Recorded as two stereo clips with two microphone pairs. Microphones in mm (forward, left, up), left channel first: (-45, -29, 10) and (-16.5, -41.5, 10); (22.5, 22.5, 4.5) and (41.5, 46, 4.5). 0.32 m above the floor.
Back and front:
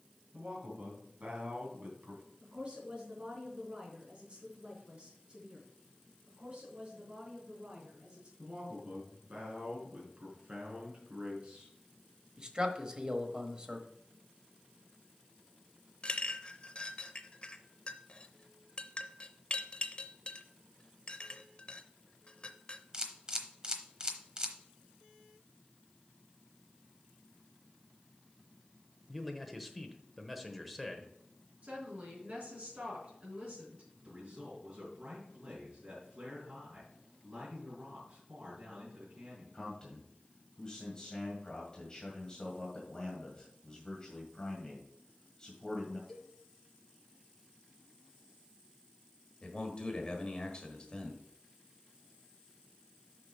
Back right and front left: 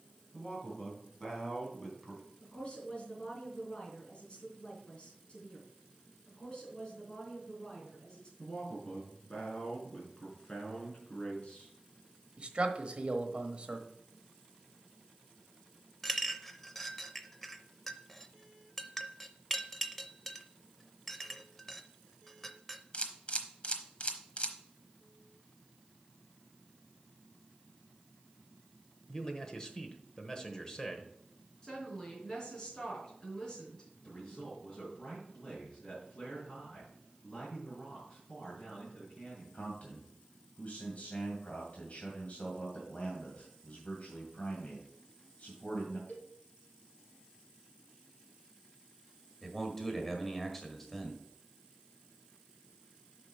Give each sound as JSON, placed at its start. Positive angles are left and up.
{"t": 0.3, "sound": "a man speaking", "azimuth_deg": -70, "distance_m": 3.5}
{"t": 2.4, "sound": "a woman speaking", "azimuth_deg": -75, "distance_m": 3.5}
{"t": 6.3, "sound": "a woman speaking", "azimuth_deg": -75, "distance_m": 4.0}
{"t": 8.4, "sound": "a man speaking", "azimuth_deg": -70, "distance_m": 3.5}
{"t": 12.4, "sound": "a man speaking", "azimuth_deg": 30, "distance_m": 1.1}
{"t": 16.0, "sound": "a clink", "azimuth_deg": 145, "distance_m": 0.6}
{"t": 22.9, "sound": "a camera shutter", "azimuth_deg": -85, "distance_m": 1.0}
{"t": 29.1, "sound": "a man speaking", "azimuth_deg": -110, "distance_m": 1.0}
{"t": 31.6, "sound": "a woman speaking", "azimuth_deg": -60, "distance_m": 4.0}
{"t": 34.0, "sound": "a man speaking", "azimuth_deg": -75, "distance_m": 3.5}
{"t": 39.5, "sound": "a man speaking", "azimuth_deg": -145, "distance_m": 2.0}
{"t": 46.1, "sound": "a cowbell", "azimuth_deg": -120, "distance_m": 3.5}
{"t": 49.4, "sound": "a man speaking", "azimuth_deg": 150, "distance_m": 1.5}